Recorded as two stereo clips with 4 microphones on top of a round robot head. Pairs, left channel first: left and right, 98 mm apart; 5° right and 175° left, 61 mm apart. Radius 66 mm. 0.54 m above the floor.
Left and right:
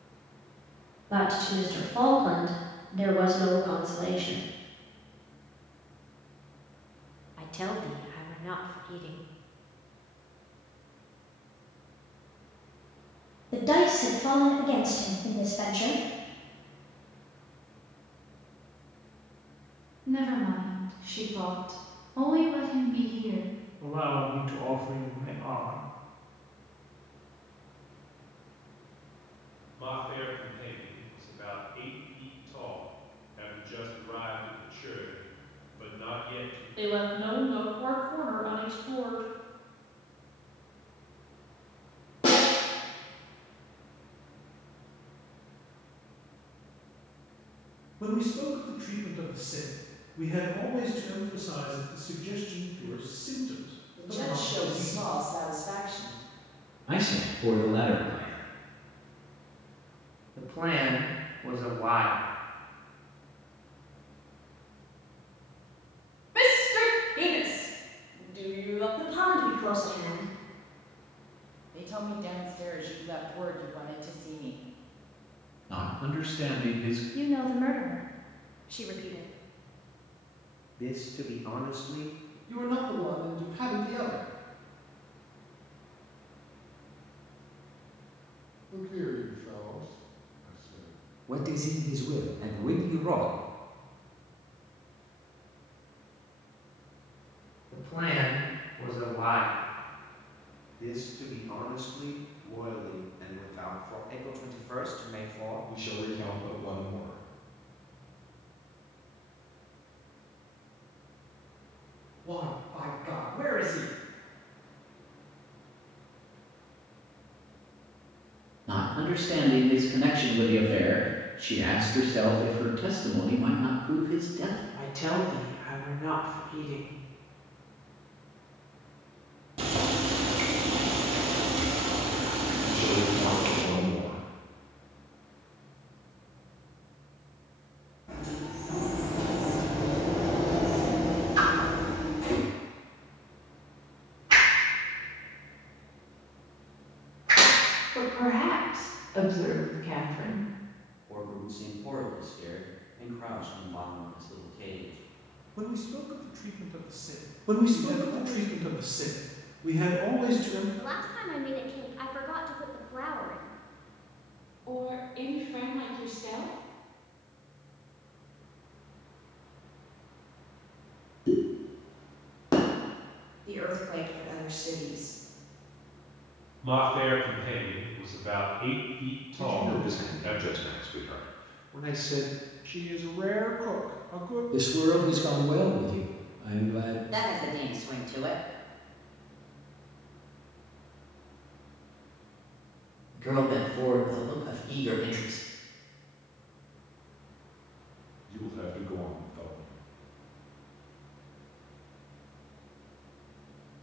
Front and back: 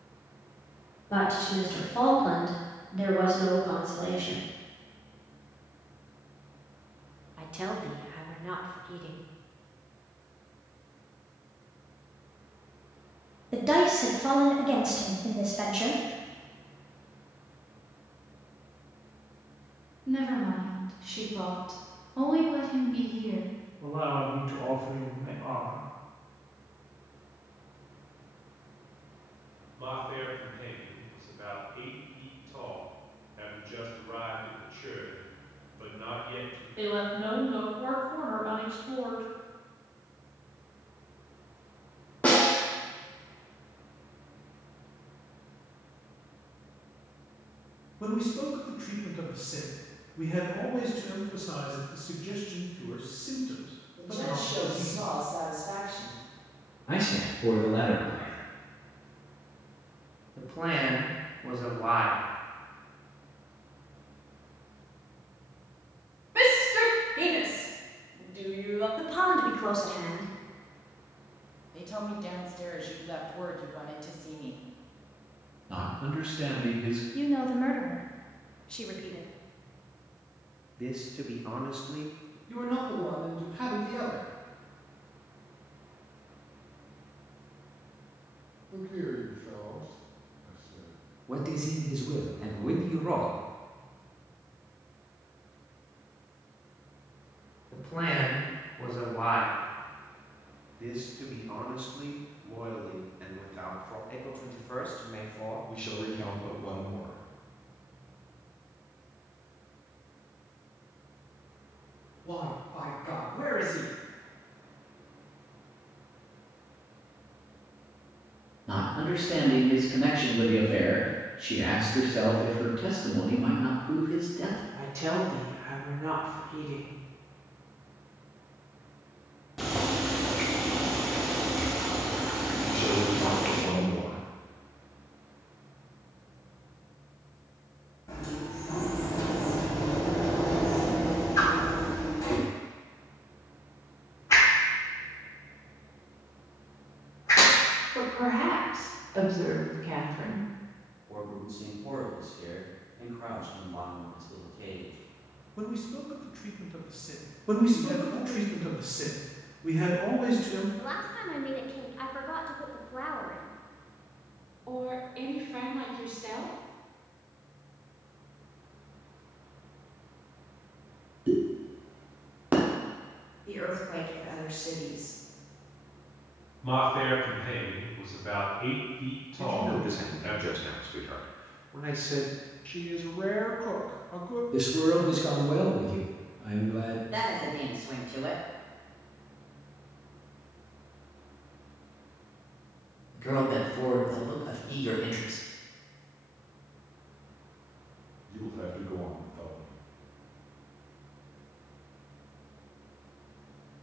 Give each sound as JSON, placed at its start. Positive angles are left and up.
{"t": 1.1, "sound": "a woman speaking", "azimuth_deg": -35, "distance_m": 1.7}
{"t": 7.4, "sound": "a woman speaking", "azimuth_deg": 145, "distance_m": 0.8}
{"t": 13.5, "sound": "a woman speaking", "azimuth_deg": 105, "distance_m": 0.8}
{"t": 20.1, "sound": "a woman speaking", "azimuth_deg": -105, "distance_m": 1.3}
{"t": 23.8, "sound": "a woman speaking", "azimuth_deg": -155, "distance_m": 1.6}
{"t": 29.8, "sound": "a man speaking", "azimuth_deg": 140, "distance_m": 1.9}
{"t": 36.8, "sound": "a woman speaking", "azimuth_deg": -130, "distance_m": 1.4}
{"t": 42.2, "sound": "a snare drum", "azimuth_deg": 60, "distance_m": 1.6}
{"t": 48.0, "sound": "a man speaking", "azimuth_deg": 40, "distance_m": 1.3}
{"t": 54.0, "sound": "a woman speaking", "azimuth_deg": -170, "distance_m": 1.5}
{"t": 56.9, "sound": "a man speaking", "azimuth_deg": -50, "distance_m": 1.3}
{"t": 60.4, "sound": "a man speaking", "azimuth_deg": -115, "distance_m": 0.9}
{"t": 66.3, "sound": "a shout", "azimuth_deg": 145, "distance_m": 1.5}
{"t": 69.0, "sound": "a woman speaking", "azimuth_deg": 75, "distance_m": 1.4}
{"t": 71.7, "sound": "a woman speaking", "azimuth_deg": -60, "distance_m": 0.8}
{"t": 75.7, "sound": "a man speaking", "azimuth_deg": 150, "distance_m": 1.0}
{"t": 77.1, "sound": "a woman speaking", "azimuth_deg": 40, "distance_m": 0.7}
{"t": 80.8, "sound": "a man speaking", "azimuth_deg": 110, "distance_m": 0.6}
{"t": 82.5, "sound": "a man speaking", "azimuth_deg": -105, "distance_m": 0.9}
{"t": 88.7, "sound": "a man speaking", "azimuth_deg": 155, "distance_m": 1.3}
{"t": 91.3, "sound": "a man speaking", "azimuth_deg": -110, "distance_m": 0.8}
{"t": 97.7, "sound": "a man speaking", "azimuth_deg": 65, "distance_m": 1.7}
{"t": 100.8, "sound": "a man speaking", "azimuth_deg": 120, "distance_m": 1.3}
{"t": 104.1, "sound": "a man speaking", "azimuth_deg": 10, "distance_m": 0.9}
{"t": 105.7, "sound": "a man speaking", "azimuth_deg": 65, "distance_m": 1.5}
{"t": 112.2, "sound": "a man speaking", "azimuth_deg": -15, "distance_m": 2.0}
{"t": 118.7, "sound": "a man speaking", "azimuth_deg": -115, "distance_m": 1.0}
{"t": 124.8, "sound": "a woman speaking", "azimuth_deg": 145, "distance_m": 1.5}
{"t": 129.6, "sound": "boiling", "azimuth_deg": -95, "distance_m": 0.6}
{"t": 132.6, "sound": "a man speaking", "azimuth_deg": 50, "distance_m": 1.9}
{"t": 138.1, "sound": "a sliding door", "azimuth_deg": 25, "distance_m": 1.2}
{"t": 141.4, "sound": "a whoosh", "azimuth_deg": -45, "distance_m": 0.8}
{"t": 147.9, "sound": "a woman speaking", "azimuth_deg": 150, "distance_m": 1.6}
{"t": 151.1, "sound": "a man speaking", "azimuth_deg": 155, "distance_m": 1.9}
{"t": 155.6, "sound": "a man speaking", "azimuth_deg": -75, "distance_m": 0.7}
{"t": 157.5, "sound": "a man speaking", "azimuth_deg": -105, "distance_m": 0.9}
{"t": 160.8, "sound": "a woman speaking", "azimuth_deg": 20, "distance_m": 0.7}
{"t": 164.7, "sound": "a woman speaking", "azimuth_deg": 110, "distance_m": 1.5}
{"t": 171.3, "sound": "a pop", "azimuth_deg": 120, "distance_m": 1.1}
{"t": 173.5, "sound": "a woman speaking", "azimuth_deg": -65, "distance_m": 1.2}
{"t": 176.6, "sound": "a man speaking", "azimuth_deg": -70, "distance_m": 1.3}
{"t": 179.4, "sound": "a man speaking", "azimuth_deg": 125, "distance_m": 1.3}
{"t": 182.7, "sound": "a woman speaking", "azimuth_deg": -45, "distance_m": 0.6}
{"t": 184.5, "sound": "a man speaking", "azimuth_deg": -105, "distance_m": 0.8}
{"t": 187.1, "sound": "a woman speaking", "azimuth_deg": -130, "distance_m": 1.0}
{"t": 193.1, "sound": "a man speaking", "azimuth_deg": 25, "distance_m": 1.7}
{"t": 198.3, "sound": "a man speaking", "azimuth_deg": 170, "distance_m": 0.9}